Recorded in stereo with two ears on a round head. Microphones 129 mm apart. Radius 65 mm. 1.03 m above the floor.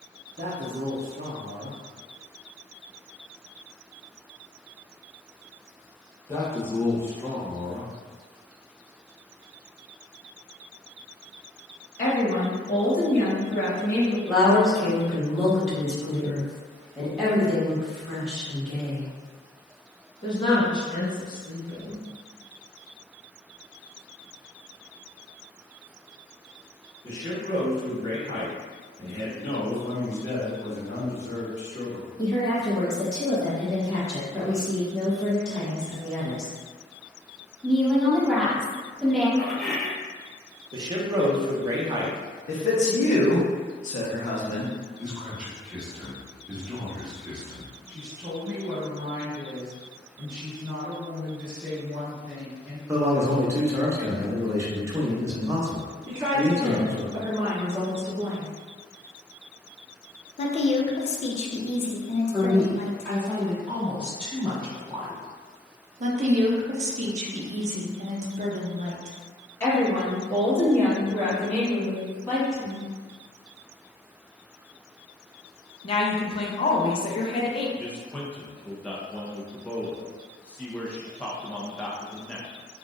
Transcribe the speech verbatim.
That was all strong, right? That was all strong, Laura. Everyone, old and young, throughout the neighborhood, Laura's king could look into his clearer, and everything looked fresh and gay. There's not much chance of sleeping. The ship rose to a great height, and Head knows when we said it was an undeserved struggle. We heard afterwards that two of them had been captured, but received no further tidings from the others. Kneeling on the grass, the man... The ship rose to a great height. If it's you, said her husband. His wife has kissed him. His daughter's kissed him. She's told me what her mind is, and she's not a woman to say one thing. And so long as only two terms can have a relation between is impossible. He tried to turn, but her mind was almost a blank. Let the yoke of speech be easy and its burden. I find it almost too much light. Let the yoke of speech be easy and its burden light. Everyone, old and young, throughout the neighborhood, liked him. Now you complain always that your head ached. Miss Quinton pulled that one with the bow. See where she chopped him on the back of his neck.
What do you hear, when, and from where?
0.4 s a man speaking: 60° right (ahead or behind), 0.6 m
6.3 s a man speaking: 20° left (ahead or behind), 0.7 m
12.0 s a woman speaking: 55° left (ahead or behind), 1.1 m
14.3 s a woman speaking: 5° right (ahead or behind), 1.5 m
20.2 s a woman speaking: 30° left (ahead or behind), 0.9 m
27.0 s a man speaking: 35° left (ahead or behind), 1.5 m
29.4 s a man speaking: 45° left (ahead or behind), 1.3 m
32.2 s a woman speaking: 25° left (ahead or behind), 0.9 m
37.6 s a woman speaking: 5° left (ahead or behind), 1.1 m
39.4 s a man speaking: 5° left (ahead or behind), 1.0 m
40.7 s a man speaking: 30° right (ahead or behind), 0.7 m
42.5 s a man speaking: 55° left (ahead or behind), 0.7 m
45.0 s a man speaking: 5° right (ahead or behind), 1.1 m
47.9 s a woman speaking: 20° right (ahead or behind), 1.2 m
52.9 s a man speaking: 20° right (ahead or behind), 0.7 m
56.1 s a woman speaking: 20° right (ahead or behind), 1.9 m
60.4 s a woman speaking: 50° left (ahead or behind), 0.5 m
62.3 s a woman speaking: 10° left (ahead or behind), 1.7 m
66.0 s a woman speaking: 50° right (ahead or behind), 0.6 m
69.6 s a woman speaking: 20° left (ahead or behind), 1.7 m
75.8 s a woman speaking: 40° left (ahead or behind), 0.6 m
77.8 s a man speaking: 10° left (ahead or behind), 0.6 m